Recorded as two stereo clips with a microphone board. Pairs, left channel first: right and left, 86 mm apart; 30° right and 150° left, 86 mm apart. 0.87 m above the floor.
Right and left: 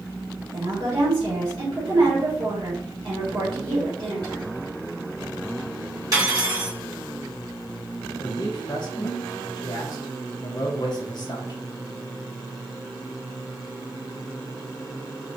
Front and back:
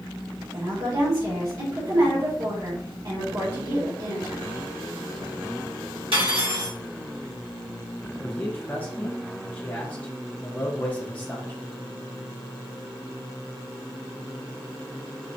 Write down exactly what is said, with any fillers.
Then I'll go downstairs and put the matter before her and report to you at dinner time. Do you trust me? She asked, in a low voice of astonishment.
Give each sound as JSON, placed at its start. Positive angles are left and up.
{"t": 0.5, "sound": "a woman speaking", "azimuth_deg": 135, "distance_m": 1.4}
{"t": 6.1, "sound": "cutlery clinking", "azimuth_deg": 140, "distance_m": 1.3}
{"t": 8.2, "sound": "a man speaking", "azimuth_deg": -95, "distance_m": 0.7}